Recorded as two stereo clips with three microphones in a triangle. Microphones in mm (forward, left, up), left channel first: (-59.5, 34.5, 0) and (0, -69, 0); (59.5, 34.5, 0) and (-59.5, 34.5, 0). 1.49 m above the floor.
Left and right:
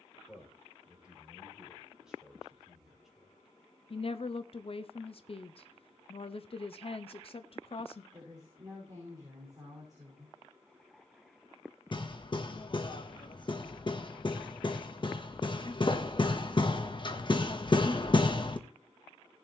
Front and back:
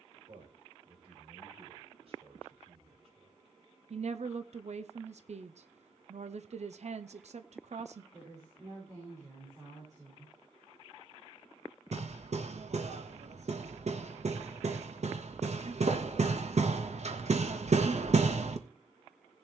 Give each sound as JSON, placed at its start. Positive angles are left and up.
{"t": 0.3, "sound": "a man speaking", "azimuth_deg": -140, "distance_m": 6.0}
{"t": 3.9, "sound": "a woman speaking", "azimuth_deg": 160, "distance_m": 0.6}
{"t": 8.1, "sound": "a woman speaking", "azimuth_deg": -120, "distance_m": 5.5}
{"t": 11.9, "sound": "hammering", "azimuth_deg": 165, "distance_m": 1.1}